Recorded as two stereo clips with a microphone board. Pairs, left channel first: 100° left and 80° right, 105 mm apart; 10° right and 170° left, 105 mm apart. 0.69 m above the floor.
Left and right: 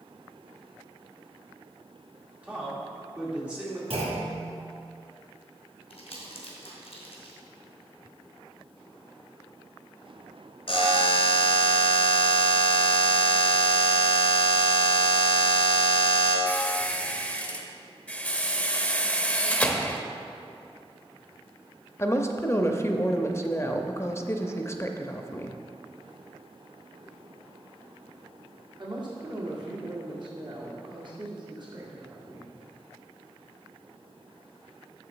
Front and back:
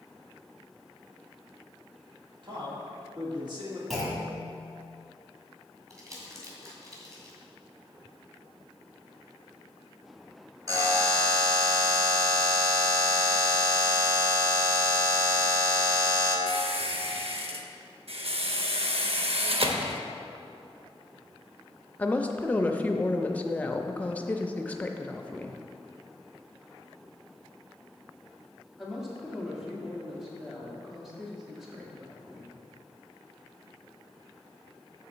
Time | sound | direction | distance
2.4 | a man speaking | 155° right | 1.9 m
3.9 | a clunk | 100° right | 1.8 m
5.9 | crumpling | 110° left | 2.0 m
10.7 | a buzzer | 115° left | 1.4 m
16.5 | a squeak | 175° left | 0.6 m
22.0 | a woman speaking | 55° left | 0.5 m
28.8 | a woman speaking | 105° right | 1.9 m